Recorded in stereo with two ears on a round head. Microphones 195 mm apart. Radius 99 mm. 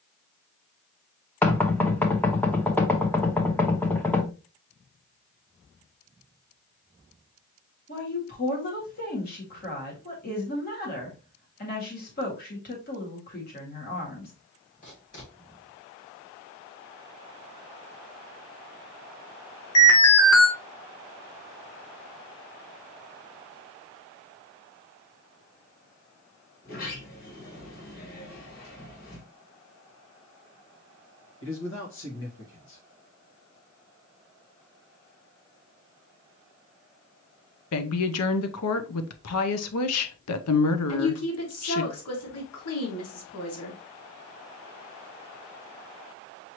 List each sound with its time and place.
1.4 s knocking: 10° left (ahead or behind), 0.7 m
7.9 s a woman speaking: 45° left (ahead or behind), 2.5 m
14.8 s writing: 35° left (ahead or behind), 3.5 m
19.8 s an alarm: 75° left (ahead or behind), 1.9 m
26.6 s a sliding door: 50° left (ahead or behind), 2 m
31.4 s a man speaking: 60° left (ahead or behind), 1.6 m
37.7 s a woman speaking: 80° left, 0.7 m
40.9 s a woman speaking: 75° left (ahead or behind), 2.0 m